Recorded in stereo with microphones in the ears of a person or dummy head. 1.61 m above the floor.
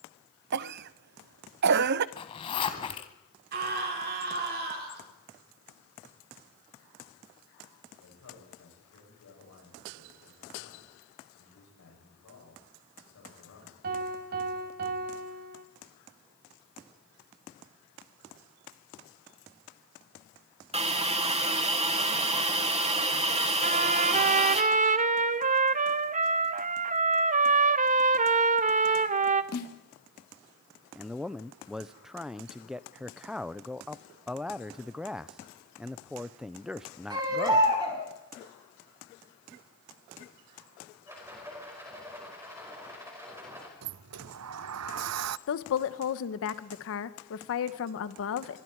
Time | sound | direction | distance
0.5 | a cough | 55° right (ahead or behind) | 0.7 m
2.2 | a zipper | 30° left (ahead or behind) | 1.7 m
3.5 | a scream | 55° right (ahead or behind) | 5.5 m
8.0 | a man speaking | 80° left | 8 m
13.8 | a piano | 50° right (ahead or behind) | 3.5 m
20.7 | a hiss | 25° right (ahead or behind) | 1.3 m
23.6 | a trumpet | 40° right (ahead or behind) | 0.7 m
29.5 | a snare drum | 50° left (ahead or behind) | 3.5 m
30.9 | a man speaking | 5° right (ahead or behind) | 0.6 m
37.1 | a baby crying | 25° right (ahead or behind) | 5 m
41.1 | a rattle | 10° right (ahead or behind) | 5 m
43.8 | a sliding door | 80° right | 0.5 m
45.5 | a woman speaking | 70° left (ahead or behind) | 1.2 m